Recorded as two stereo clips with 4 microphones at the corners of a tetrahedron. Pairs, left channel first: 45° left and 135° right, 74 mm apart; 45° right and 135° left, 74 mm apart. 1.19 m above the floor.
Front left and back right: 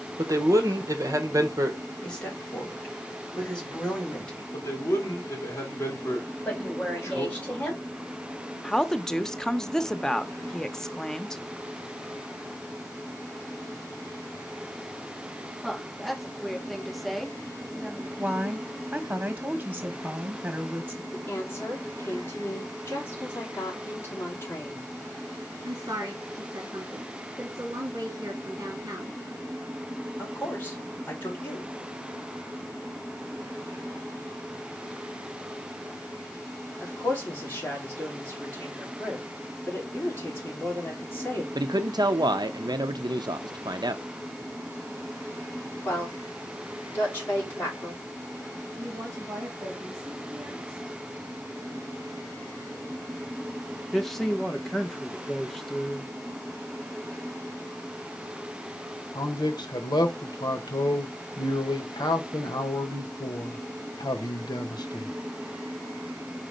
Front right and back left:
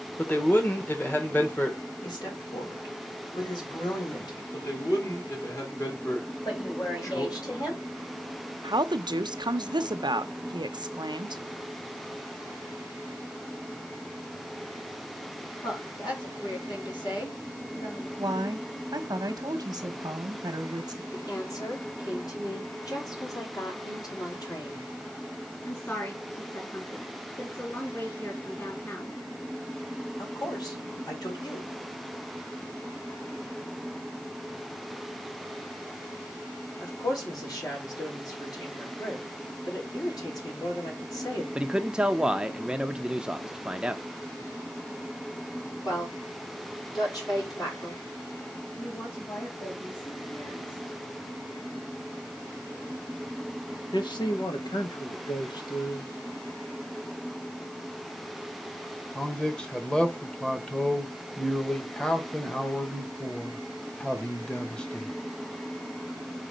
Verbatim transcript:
But they wouldn't if it hadn't been for... He stepped forward with his brilliant... But they wouldn't if it hadn't been for... But you were engaged to him? How the deuce comes this about? He exclaimed. Huh, that's a queer thing to say. No. Why? I thought I told you so, Polly, that her wits... The answer came to me just as I got into my train. I'm sorry, she said something, but it's a long way here from downtown. Of course, I took you. Of course Missus Shadd is doing this to retain her friend, but it irritates me more than I can say. But he couldn't tell why and ran over to the news office to find out. Well, Dutch faked mackerel. You want to buy a bed, Missus Just see what a country it goes through. Convicts had left the plateau nearly half an hour before, having devastated.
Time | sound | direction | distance
0.2 | a man speaking | 105° right | 1.3 m
2.0 | a woman speaking | 30° right | 4 m
4.5 | a man speaking | 5° right | 3 m
6.5 | a woman speaking | 25° right | 4 m
8.6 | a woman speaking | 130° left | 0.6 m
15.6 | a woman speaking | 45° right | 2 m
18.2 | a woman speaking | 160° left | 0.9 m
21.1 | a woman speaking | 15° right | 3.5 m
25.6 | a woman speaking | 105° right | 2.5 m
30.2 | a man speaking | 15° right | 3.5 m
36.8 | a woman speaking | 15° right | 3.5 m
41.5 | a man speaking | 145° right | 0.6 m
45.9 | a woman speaking | 10° right | 4 m
48.7 | a woman speaking | 95° right | 2.5 m
53.9 | a man speaking | 40° right | 1.3 m
59.1 | a man speaking | 30° left | 1.2 m